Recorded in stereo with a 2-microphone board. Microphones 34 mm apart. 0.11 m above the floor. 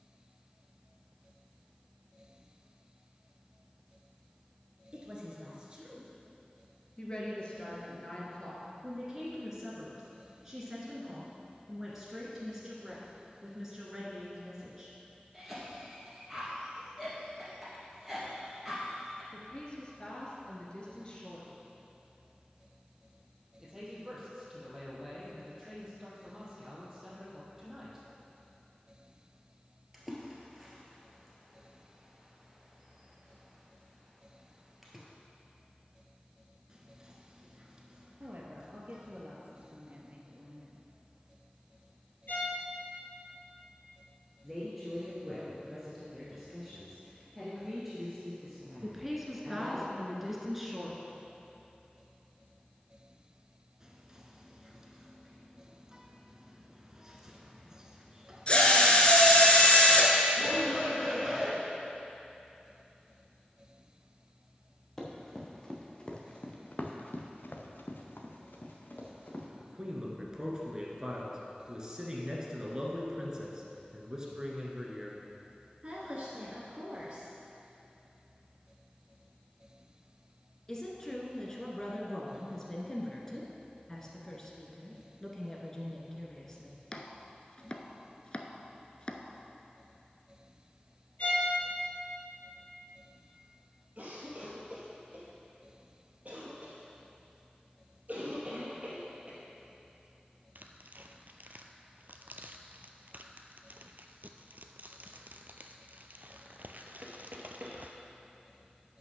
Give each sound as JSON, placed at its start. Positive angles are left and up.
{"t": 4.9, "sound": "a woman speaking", "side_deg": -30, "distance_m": 1.8}
{"t": 7.0, "sound": "a woman speaking", "side_deg": 30, "distance_m": 1.7}
{"t": 8.8, "sound": "a woman speaking", "side_deg": -10, "distance_m": 1.5}
{"t": 15.3, "sound": "a cough", "side_deg": -5, "distance_m": 2.0}
{"t": 19.3, "sound": "a woman speaking", "side_deg": 30, "distance_m": 1.8}
{"t": 23.6, "sound": "a man speaking", "side_deg": -10, "distance_m": 3.0}
{"t": 29.9, "sound": "a splash", "side_deg": -5, "distance_m": 1.7}
{"t": 36.7, "sound": "whispering", "side_deg": -25, "distance_m": 1.1}
{"t": 38.2, "sound": "a woman speaking", "side_deg": -55, "distance_m": 1.7}
{"t": 42.3, "sound": "a violin", "side_deg": 60, "distance_m": 1.6}
{"t": 44.4, "sound": "a woman speaking", "side_deg": -5, "distance_m": 2.0}
{"t": 48.8, "sound": "a woman speaking", "side_deg": -5, "distance_m": 1.2}
{"t": 53.8, "sound": "whispering", "side_deg": -20, "distance_m": 1.1}
{"t": 58.5, "sound": "a drill", "side_deg": 35, "distance_m": 1.3}
{"t": 60.4, "sound": "a shout", "side_deg": -5, "distance_m": 1.3}
{"t": 65.0, "sound": "running footsteps", "side_deg": 10, "distance_m": 2.5}
{"t": 69.6, "sound": "a man speaking", "side_deg": -20, "distance_m": 1.4}
{"t": 75.8, "sound": "a woman speaking", "side_deg": -30, "distance_m": 1.4}
{"t": 80.7, "sound": "a woman speaking", "side_deg": 15, "distance_m": 1.4}
{"t": 86.9, "sound": "chopping", "side_deg": 30, "distance_m": 0.6}
{"t": 91.2, "sound": "a violin", "side_deg": 55, "distance_m": 3.0}
{"t": 94.0, "sound": "a cough", "side_deg": -40, "distance_m": 2.0}
{"t": 100.5, "sound": "tearing paper", "side_deg": -60, "distance_m": 0.5}
{"t": 107.0, "sound": "knocking", "side_deg": -50, "distance_m": 1.8}